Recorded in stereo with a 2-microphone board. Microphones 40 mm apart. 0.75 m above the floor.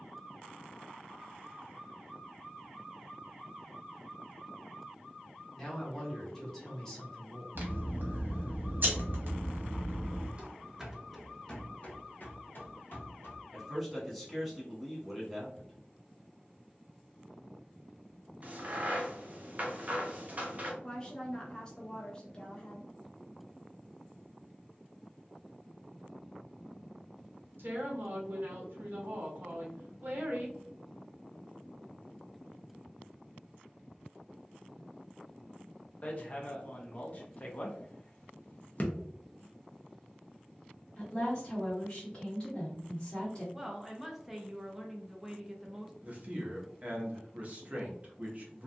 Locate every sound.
5.5 s a man speaking: 15° left (ahead or behind), 1.2 m
7.5 s scissors: 50° right (ahead or behind), 0.9 m
10.4 s running footsteps: 25° right (ahead or behind), 0.9 m; by 13.4 s 60° left (ahead or behind), 1.6 m
13.5 s a man speaking: 5° left (ahead or behind), 1.4 m
18.4 s a crack: 40° right (ahead or behind), 0.7 m
20.8 s a woman speaking: 20° left (ahead or behind), 0.5 m
27.6 s a woman speaking: 60° right (ahead or behind), 1.0 m
36.0 s hammering: 35° left (ahead or behind), 0.6 m
41.0 s a woman speaking: 25° left (ahead or behind), 1.3 m
43.5 s a woman speaking: 5° right (ahead or behind), 0.6 m
46.0 s a man speaking: 40° right (ahead or behind), 0.8 m